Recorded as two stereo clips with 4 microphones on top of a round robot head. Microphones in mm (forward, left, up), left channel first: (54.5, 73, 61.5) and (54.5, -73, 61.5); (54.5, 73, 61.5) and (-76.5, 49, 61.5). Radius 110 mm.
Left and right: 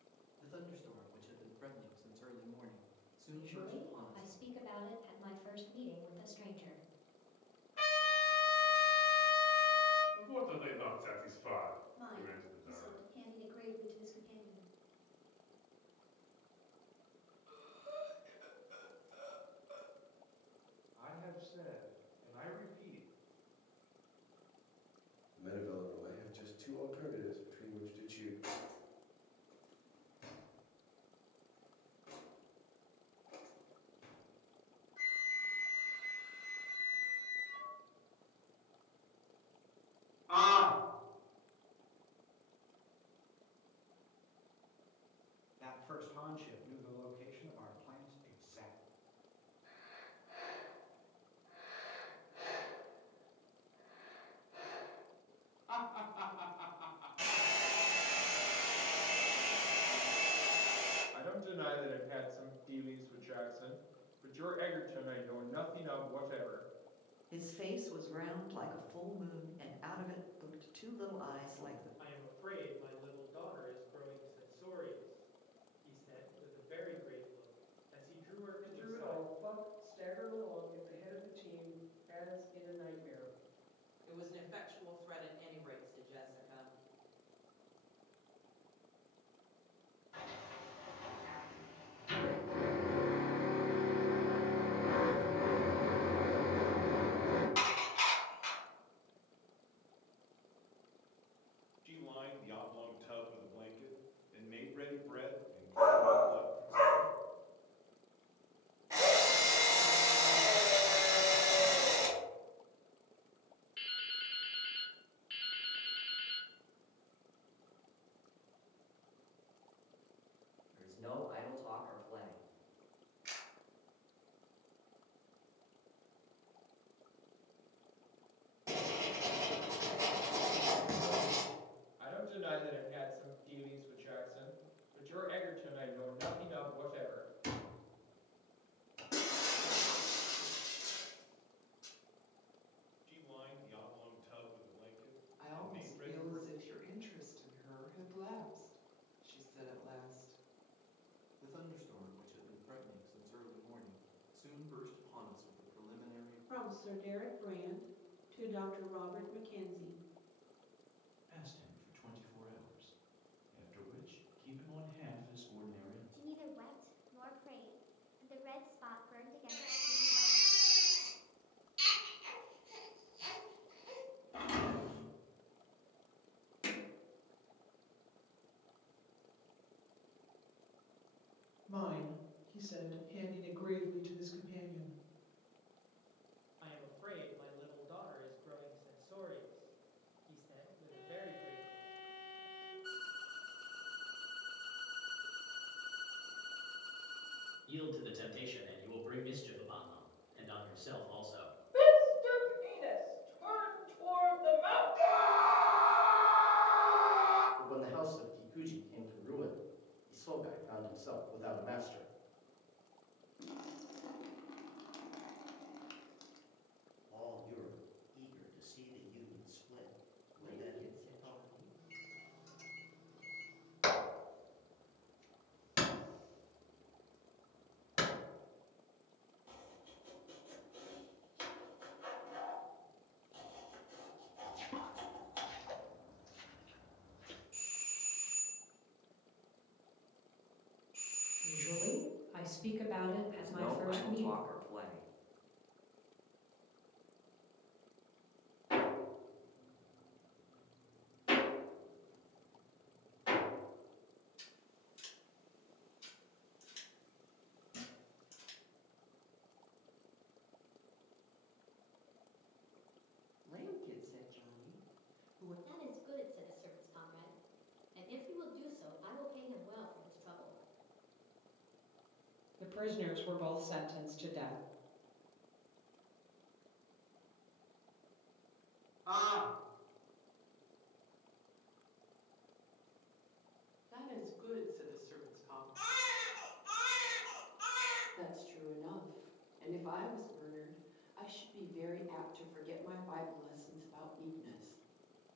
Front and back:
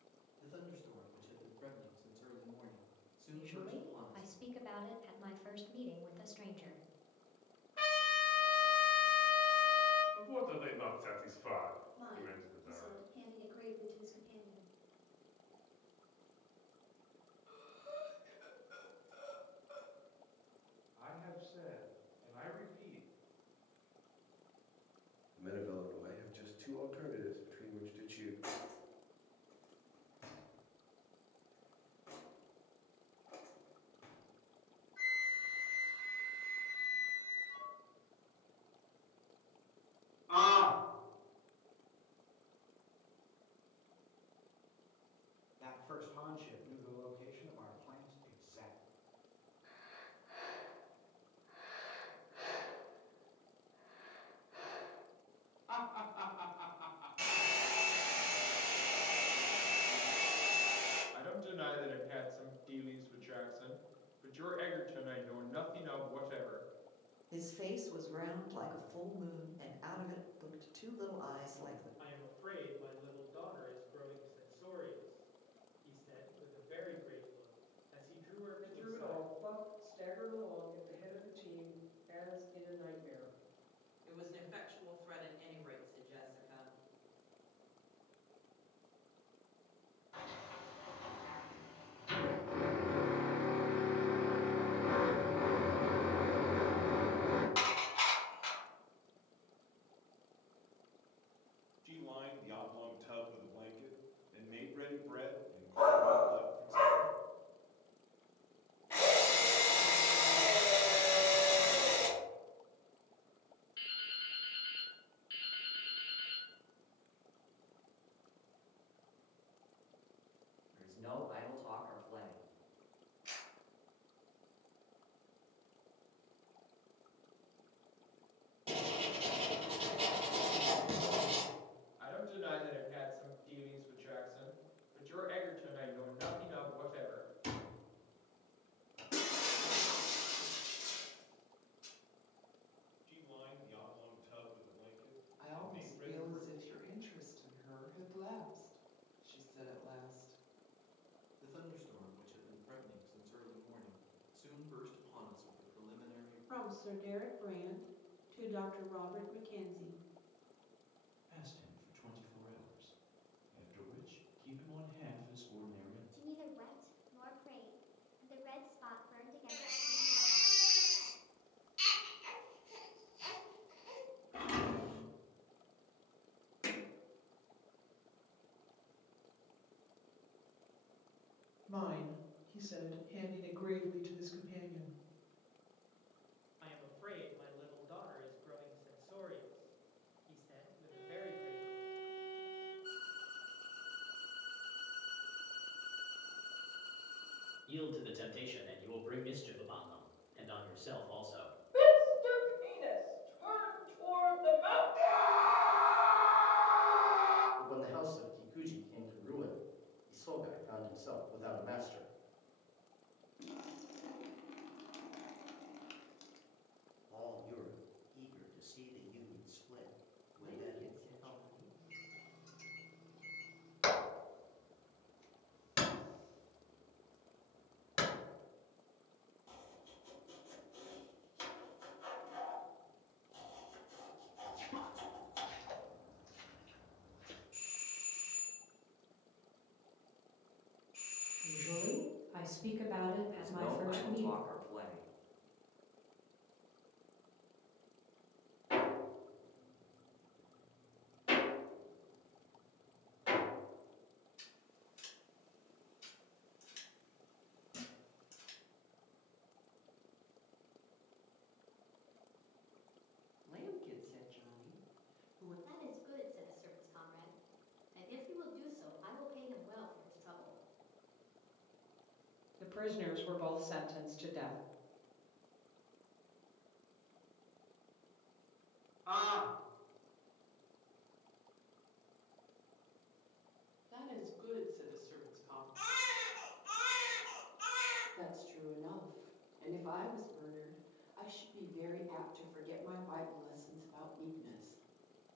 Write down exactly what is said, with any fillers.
The thunderstorm, which had been threatening since early morning, soon burst upon us. I speak about it at my first meeting with a stranger. Of what are they not satisfied? Mine, he said, handing it gravely to his companion. I have said, and I repeat, the men of Illinois have just two alternatives between which to choose. Ah! That first Han ship knew the location of our plants exactly. I don't deny that I've had some dealings with Jackson, but your Egerton I know nothing of whatever. His face was round like a full moon, and out of it looked two little eyes like the... I am afraid my little daughter is growing censorious, he said with a very grave look, as he drew her to his side. Through it all, Buck staggered along at the head of the team, as in a nightmare. It was an effectual threat at any rate, said Jessica. She lined the oblong tub with a blanket and made ready bread and cold milk left from supper. There's no idle talk or play. I don't deny that I've had some dealings with Jackson, but your Egerton I know nothing of whatever. She lined the oblong tub with a blanket. I almost feel as if your interest in her had lapsed, she said at last. The thunderstorm, which had been threatening since early morning, soon burst upon us with a preliminary... From Sir Derek Brand to Doctor Robert Mackenzie. Ask him for twenty-four hours, after which keep him on half his ordinary... He neither wept nor prayed, and the red spot burned against his Mine, he said, handing it gravely to his companion. I am afraid my little daughter is growing censorious, he said with a very grave look. Yield to the temptation, and you will bring mischief upon them, and on yourself also. Mister Penis, turn toward the mountain! But when the house of Kikuji came to ruin, Isogai found himself without a master. All Europe, eager to see the union split, would then... Usually, I speak about it at my first meeting. There's no idle talk or play. Lambkin, said Johnny. Who That is good, said the servant's comrade. And if he will do so, I will pay him well for his trouble. The prisoners were both sentenced to death. Ah! That is good, said the servant's comrade. That's true enough. And if I was murdered, I should be very apt to forget my Bible lessons about meekness.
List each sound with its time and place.
0.4 s a man speaking: 10° left, 1.7 m; by 4.3 s 130° right, 0.9 m
3.3 s a woman speaking: 105° left, 0.8 m
7.8 s a trumpet: 55° left, 1.6 m
10.1 s a man speaking: 70° left, 1.6 m
12.0 s a woman speaking: 10° left, 1.8 m
17.5 s breathing: 100° right, 1.1 m
21.0 s a man speaking: 110° right, 0.7 m
25.4 s a man speaking: 120° left, 0.9 m
28.4 s cutlery clinking: 85° left, 0.8 m
35.0 s a flute: 65° left, 1.9 m
40.3 s a scream: 5° left, 1.5 m
45.6 s a man speaking: 10° left, 1.0 m
49.6 s breathing: 85° left, 1.6 m
55.7 s laughter: 50° left, 1.1 m
57.2 s a hair dryer: 150° right, 1.0 m
61.1 s a woman speaking: 85° right, 0.8 m
67.3 s a woman speaking: 160° right, 0.7 m
72.0 s a woman speaking: 40° left, 1.1 m
78.6 s a woman speaking: 155° right, 0.9 m
84.0 s a woman speaking: 105° right, 1.2 m
90.1 s a sliding door: 55° left, 2.0 m
92.1 s a drill: 90° left, 0.9 m
97.6 s dishes clattering: 50° left, 1.1 m
101.8 s a man speaking: 155° left, 0.8 m
105.8 s a shout: 30° left, 0.9 m
108.9 s a drill: 40° right, 0.8 m
113.8 s dripping: 10° left, 0.8 m
120.7 s a man speaking: 20° left, 1.8 m
123.2 s a camera shutter: 105° right, 0.7 m
128.7 s writing: 155° right, 0.5 m
132.0 s a woman speaking: 75° right, 1.1 m
136.2 s an alarm clock: 120° right, 0.6 m
139.1 s breaking glass: 25° left, 1.2 m
143.1 s a man speaking: 5° left, 1.5 m
145.4 s a woman speaking: 10° right, 1.5 m
151.4 s a man speaking: 75° right, 1.1 m
156.5 s a woman speaking: 70° left, 1.8 m
161.3 s a man speaking: 160° right, 0.9 m
166.1 s a woman speaking: 30° right, 0.7 m
169.5 s a baby crying: 70° right, 1.0 m
174.3 s a thud: 35° left, 1.9 m
176.6 s hammering: 60° left, 1.0 m
181.7 s a woman speaking: 75° left, 1.1 m
186.6 s a woman speaking: 70° right, 0.8 m
190.9 s a violin: 75° left, 1.9 m
192.8 s a violin: straight ahead, 0.7 m
197.7 s a man speaking: 55° right, 1.5 m
201.7 s a shout: 45° left, 1.6 m
204.9 s a scream: 35° left, 1.7 m
207.6 s a man speaking: 45° left, 1.1 m
213.4 s a splash: 30° left, 0.5 m
217.1 s a man speaking: 80° left, 1.3 m
220.4 s a woman speaking: 35° right, 1.3 m
221.8 s a microwave: 20° left, 1.8 m
223.8 s hammering: 55° left, 2.0 m
229.5 s chopping: 25° right, 1.3 m
234.4 s footsteps: 5° right, 0.8 m; by 237.4 s 40° left, 2 m
237.5 s a doorbell: 80° right, 1.6 m
241.4 s a woman speaking: 175° right, 1.1 m
243.3 s a man speaking: 30° right, 0.7 m
248.7 s hammering: 45° left, 1.7 m
254.4 s scissors: 35° left, 1.7 m
257.7 s a thud: 75° left, 1.5 m
263.4 s a woman speaking: 100° right, 0.7 m
265.6 s a woman speaking: 110° right, 0.8 m
272.6 s a woman speaking: 90° right, 0.8 m
279.1 s a scream: 110° right, 0.7 m
283.9 s a woman speaking: 150° right, 0.9 m
285.8 s a baby crying: 25° left, 1.3 m
288.2 s a woman speaking: 170° right, 1.3 m